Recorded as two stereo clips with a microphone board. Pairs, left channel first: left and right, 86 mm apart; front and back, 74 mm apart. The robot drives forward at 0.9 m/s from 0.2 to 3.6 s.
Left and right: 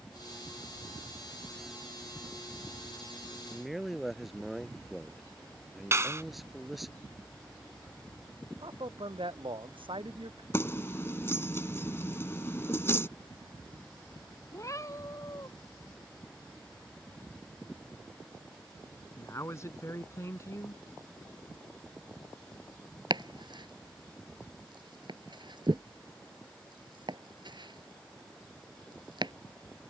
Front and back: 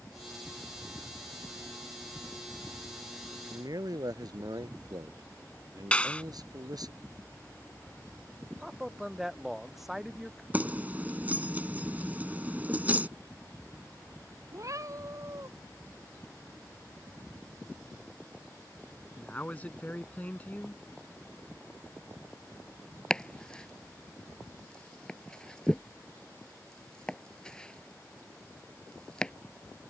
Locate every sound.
3.5 s a man speaking: straight behind
5.9 s a clap: 60° right
8.6 s a man speaking: 95° right
10.5 s keys jangling: 130° left
14.5 s a cat meowing: 140° left
19.2 s a man speaking: 60° left
23.1 s chopping: 80° right